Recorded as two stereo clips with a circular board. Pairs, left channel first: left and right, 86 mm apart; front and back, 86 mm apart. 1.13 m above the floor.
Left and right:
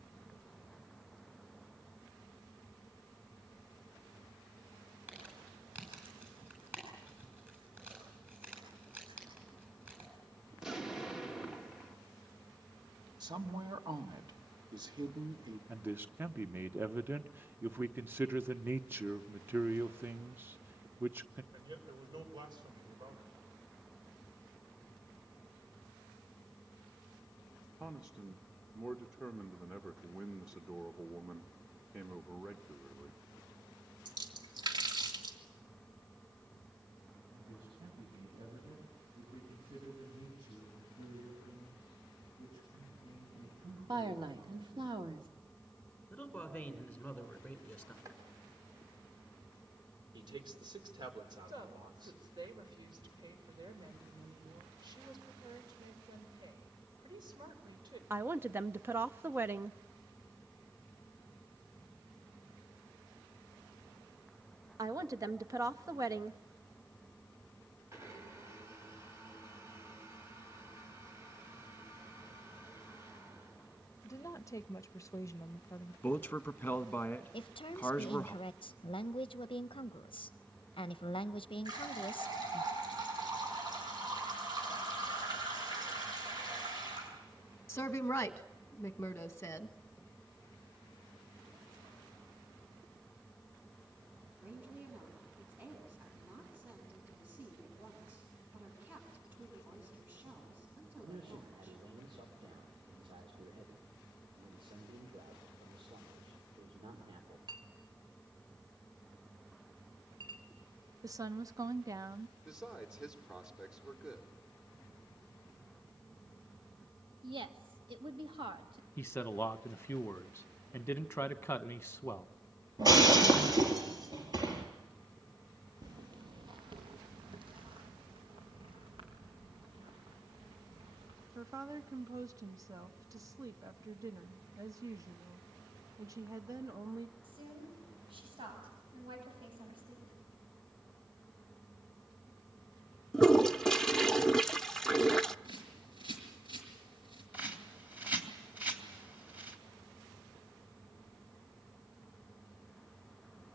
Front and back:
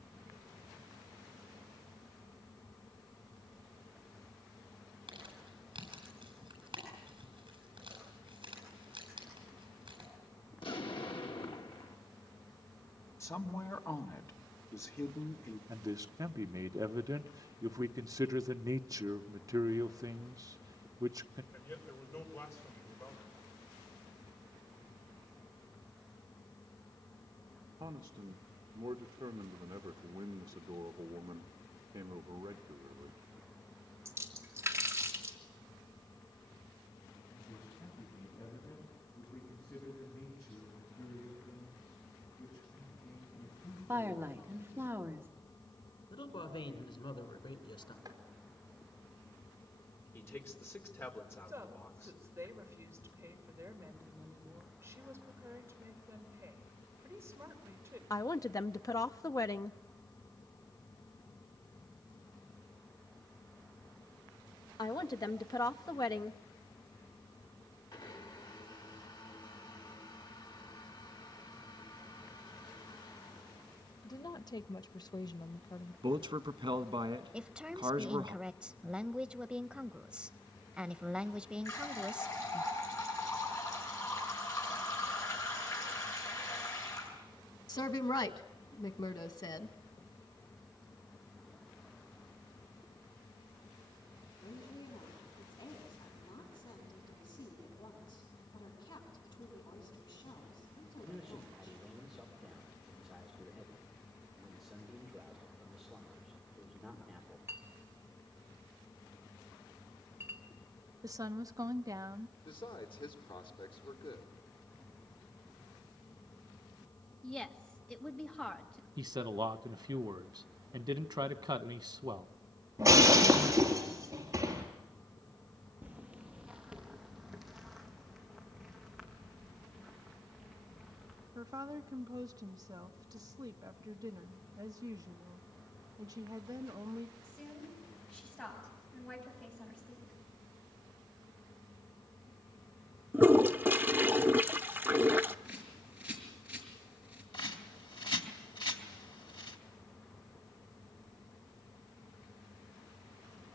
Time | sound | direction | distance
5.1 | crumpling | 160° right | 9 m
10.5 | an explosion | 5° right | 1.6 m
13.2 | a woman speaking | 55° right | 1.8 m
15.7 | a man speaking | 150° right | 1.1 m
21.5 | a man speaking | 55° right | 4.5 m
27.8 | a man speaking | 170° right | 1.1 m
34.0 | a splash | 120° right | 2.5 m
37.3 | a man speaking | 60° right | 9 m
43.9 | a woman speaking | 115° right | 2.5 m
46.1 | a man speaking | 10° left | 4 m
48.0 | chopping | 140° right | 4 m
50.1 | a man speaking | 60° right | 4 m
51.5 | a woman speaking | 120° right | 4 m
58.1 | a woman speaking | 35° right | 0.6 m
64.8 | a woman speaking | 40° right | 1.0 m
67.9 | a blender | 35° right | 6 m
74.0 | a woman speaking | 35° left | 0.9 m
76.0 | a man speaking | 160° left | 1.2 m
77.3 | a woman speaking | 100° left | 0.6 m
81.7 | a running tap | 55° right | 9 m
87.7 | a woman speaking | 30° left | 1.5 m
94.4 | a woman speaking | 30° right | 8 m
101.0 | a man speaking | 90° right | 3.5 m
107.5 | a clink | 115° right | 3 m
111.0 | a woman speaking | 135° right | 0.9 m
112.5 | a man speaking | 10° right | 3.5 m
117.2 | a woman speaking | 80° right | 2 m
119.0 | a man speaking | 150° left | 1.0 m
122.8 | breaking glass | 130° right | 4 m
125.8 | footsteps | 110° right | 1.9 m
131.3 | a woman speaking | 140° right | 1.2 m
137.2 | a woman speaking | 80° right | 8.5 m
143.1 | a toilet flushing | 165° left | 0.7 m
145.4 | a bird | 105° right | 6 m
147.3 | a bird | 20° right | 3 m